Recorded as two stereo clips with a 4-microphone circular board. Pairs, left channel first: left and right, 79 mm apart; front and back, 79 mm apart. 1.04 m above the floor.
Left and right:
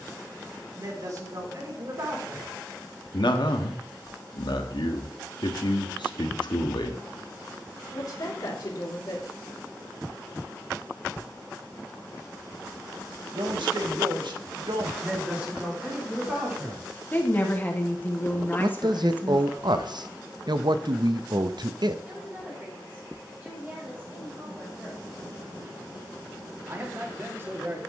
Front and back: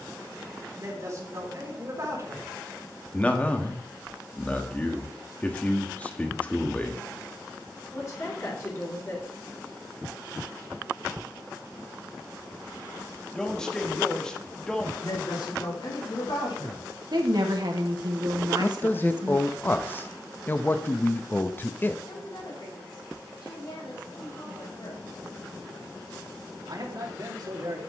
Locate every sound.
0.8 s a man speaking: 130° right, 3.5 m
3.1 s a man speaking: 70° left, 1.6 m
7.9 s a woman speaking: 50° left, 3.5 m
13.3 s a man speaking: 80° right, 1.8 m
15.0 s a man speaking: 15° right, 3.5 m
17.1 s a woman speaking: 155° left, 1.9 m
18.6 s a man speaking: 65° right, 0.7 m
22.1 s a woman speaking: 20° right, 5 m
26.7 s a man speaking: 150° right, 2.5 m